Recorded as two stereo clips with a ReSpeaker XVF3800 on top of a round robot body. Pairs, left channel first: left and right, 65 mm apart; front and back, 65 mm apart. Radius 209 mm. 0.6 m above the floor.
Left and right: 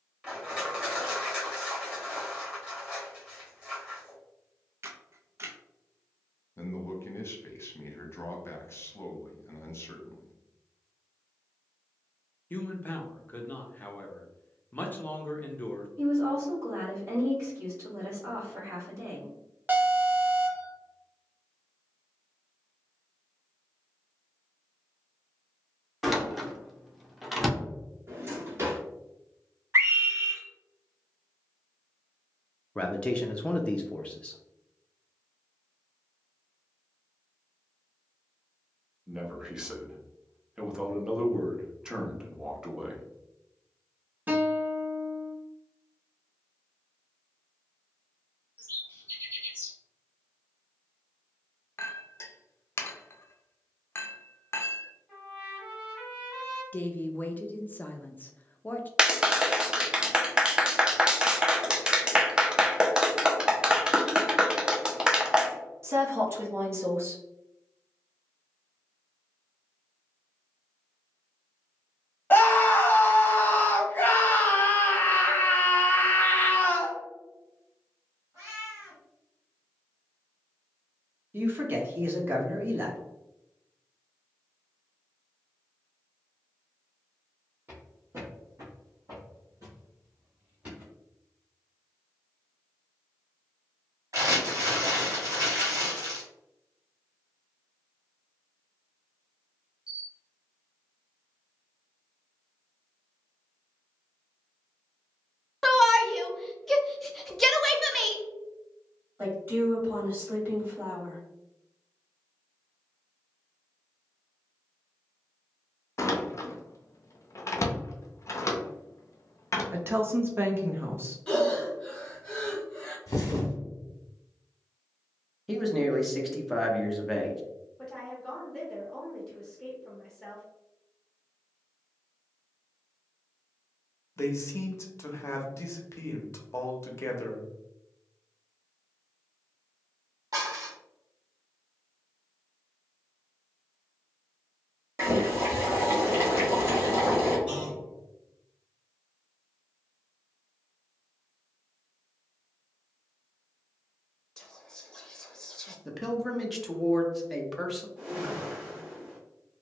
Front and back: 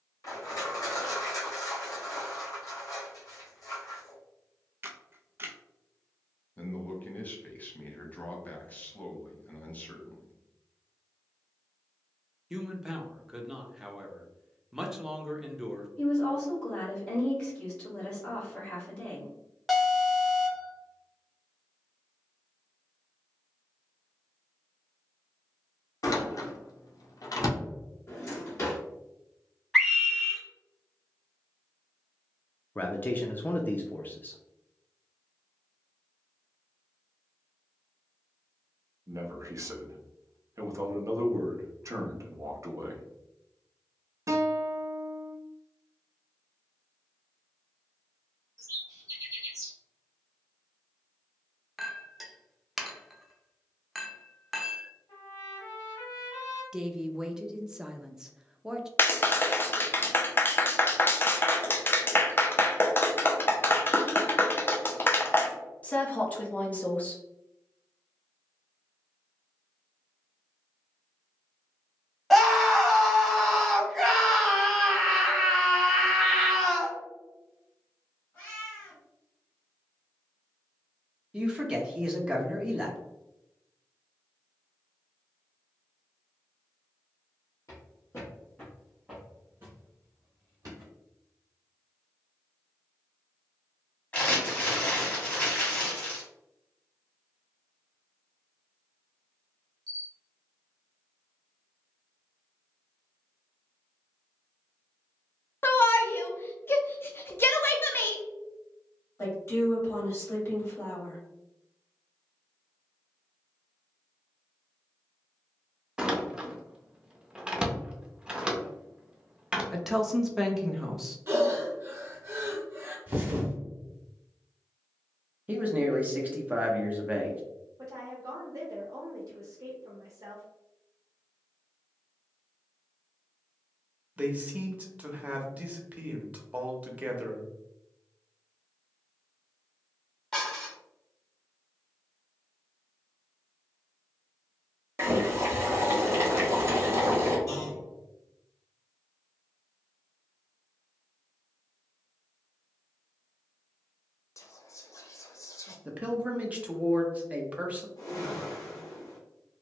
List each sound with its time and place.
0.2 s crushing: 15° right, 1.8 m
4.8 s a camera shutter: 130° right, 0.5 m
6.6 s a man speaking: 60° left, 0.9 m
12.5 s a man speaking: 105° left, 0.8 m
16.0 s a woman speaking: 60° right, 1.6 m
19.7 s an alarm: 90° right, 1.0 m
26.0 s a door slam: straight ahead, 0.8 m
28.1 s a drawer: 45° right, 1.4 m
29.7 s a scream: 80° right, 1.3 m
32.8 s a man speaking: 30° left, 0.6 m
39.1 s a man speaking: 165° right, 0.9 m
44.3 s a guitar: 150° right, 0.7 m
48.6 s a bird: 150° left, 0.8 m
51.8 s a clink: 95° left, 0.7 m
55.1 s a trumpet: 5° right, 1.6 m
56.7 s a woman speaking: 110° left, 0.7 m
59.0 s a clap: 20° right, 0.7 m
65.8 s a woman speaking: 60° right, 1.1 m
72.3 s a scream: 90° left, 1.3 m
78.3 s a cat meowing: 55° right, 1.9 m
81.3 s a man speaking: 115° right, 1.2 m
87.7 s footsteps: 35° right, 1.1 m; by 90.9 s 160° right, 1.3 m
94.1 s crumpling: 60° right, 1.6 m
99.9 s a camera shutter: 170° right, 1.0 m
105.6 s a shout: 5° left, 0.6 m
109.2 s a woman speaking: 40° right, 1.9 m
116.0 s a door slam: 110° left, 0.7 m
119.7 s a woman speaking: 95° right, 0.9 m
121.3 s breathing: 160° left, 1.4 m
123.1 s a thud: 120° left, 0.9 m
125.5 s a man speaking: straight behind, 1.0 m
127.8 s a woman speaking: 175° left, 0.9 m
134.2 s a man speaking: 120° left, 0.8 m
140.3 s dishes clattering: 75° right, 1.1 m
145.0 s boiling: 135° right, 1.2 m
147.5 s a clunk: 20° right, 1.9 m
154.4 s whispering: 15° left, 1.0 m
155.8 s a woman speaking: straight behind, 0.9 m
158.0 s a whoosh: 15° right, 1.2 m